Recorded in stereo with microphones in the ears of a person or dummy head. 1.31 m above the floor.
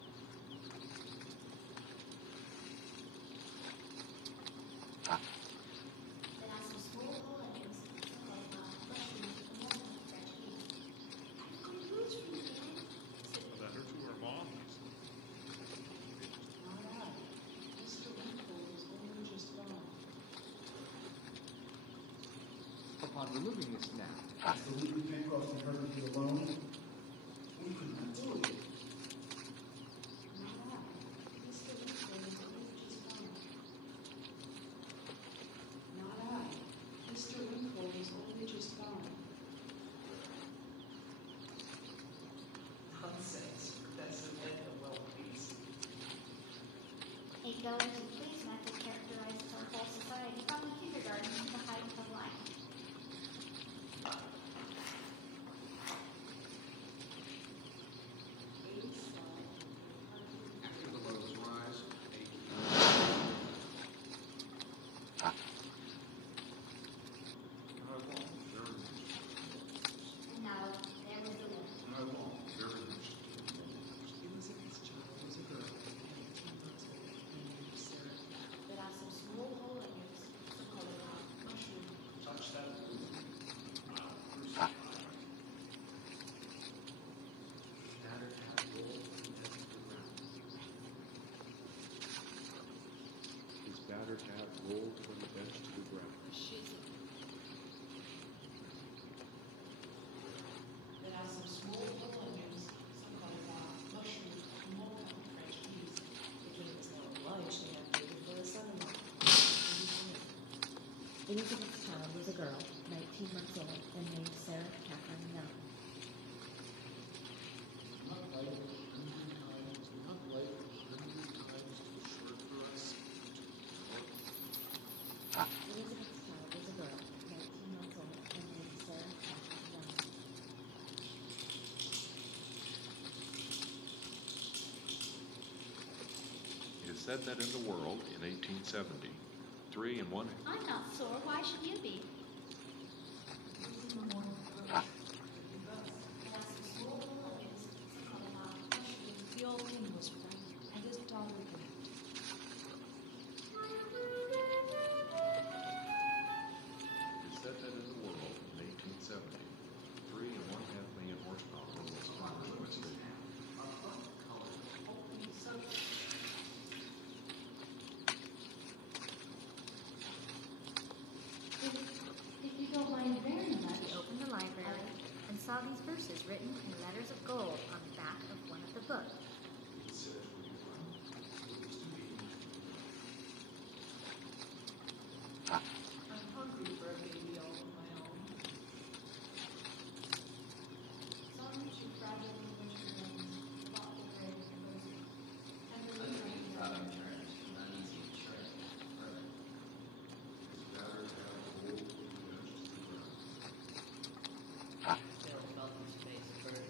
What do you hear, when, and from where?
6.4 s a woman speaking: 85° left, 4.5 m; by 10.7 s 40° left (ahead or behind), 5.5 m
11.4 s a woman speaking: 80° right, 1.7 m
13.5 s a man speaking: 55° left (ahead or behind), 0.8 m
16.6 s a woman speaking: 15° right (ahead or behind), 2 m
23.0 s a man speaking: 25° left (ahead or behind), 0.6 m
24.5 s a man speaking: 40° left (ahead or behind), 5.5 m
30.3 s a woman speaking: 55° left (ahead or behind), 1.4 m
35.9 s a woman speaking: 50° left (ahead or behind), 3 m
42.9 s a woman speaking: 5° right (ahead or behind), 3 m
47.4 s a woman speaking: 20° left (ahead or behind), 2.5 m
54.0 s scissors: 50° left (ahead or behind), 2.5 m
58.6 s a woman speaking: 80° right, 2.0 m
60.6 s a man speaking: 50° left (ahead or behind), 1.9 m
62.5 s a whoosh: 20° left (ahead or behind), 1.0 m
67.8 s a man speaking: 25° right (ahead or behind), 1.3 m
70.3 s a woman speaking: 40° left (ahead or behind), 5 m
71.8 s a man speaking: 70° right (ahead or behind), 1.9 m
74.2 s a woman speaking: 55° right (ahead or behind), 0.8 m
78.7 s a woman speaking: 15° left (ahead or behind), 2 m
82.0 s a man speaking: 40° left (ahead or behind), 5 m
87.8 s a man speaking: 55° right (ahead or behind), 1.2 m
93.7 s a man speaking: 35° right (ahead or behind), 0.5 m
96.2 s a woman speaking: 30° left (ahead or behind), 1.5 m
101.0 s a woman speaking: 35° right (ahead or behind), 3.5 m
106.5 s a woman speaking: 35° right (ahead or behind), 1.7 m
109.2 s breaking glass: 60° left (ahead or behind), 1.0 m
111.3 s a woman speaking: 10° right (ahead or behind), 0.8 m
117.8 s a man speaking: 60° left (ahead or behind), 4 m
119.8 s a man speaking: 70° right (ahead or behind), 1.3 m
124.1 s keys jangling: 20° left (ahead or behind), 2 m
125.7 s a woman speaking: 25° right (ahead or behind), 0.8 m
131.0 s typing on a keyboard: 5° right (ahead or behind), 1.1 m
136.8 s a man speaking: centre (ahead or behind), 0.8 m
140.4 s a woman speaking: 50° left (ahead or behind), 1.4 m
143.5 s a woman speaking: 10° left (ahead or behind), 3.5 m
146.2 s a woman speaking: 55° left (ahead or behind), 5 m
149.3 s a woman speaking: 75° left (ahead or behind), 0.8 m
153.5 s a flute: 35° right (ahead or behind), 1.4 m
157.2 s a man speaking: 15° left (ahead or behind), 0.8 m
162.1 s a man speaking: 65° right (ahead or behind), 3 m
165.7 s a running tap: 60° right (ahead or behind), 3.5 m
171.6 s a woman speaking: 55° left (ahead or behind), 1.8 m
173.7 s a woman speaking: 15° right (ahead or behind), 0.7 m
179.8 s a man speaking: 50° left (ahead or behind), 4.5 m
186.1 s a woman speaking: 5° right (ahead or behind), 2.5 m
191.3 s a woman speaking: 50° left (ahead or behind), 4.5 m
196.0 s a man speaking: 45° left (ahead or behind), 5 m
200.5 s a man speaking: 55° left (ahead or behind), 4.5 m
205.2 s a man speaking: 35° right (ahead or behind), 1.1 m